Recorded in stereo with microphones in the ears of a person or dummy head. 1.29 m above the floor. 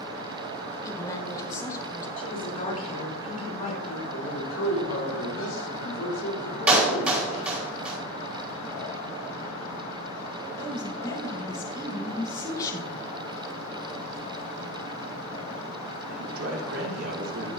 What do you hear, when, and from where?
0.8 s a woman speaking: 15° left (ahead or behind), 1.7 m
2.2 s a woman speaking: 40° left (ahead or behind), 3.5 m
4.1 s a man speaking: 90° left, 4 m
6.7 s a clap: 10° right (ahead or behind), 4.5 m
10.6 s a man speaking: 15° left (ahead or behind), 1.2 m
16.1 s a man speaking: 85° right, 3.5 m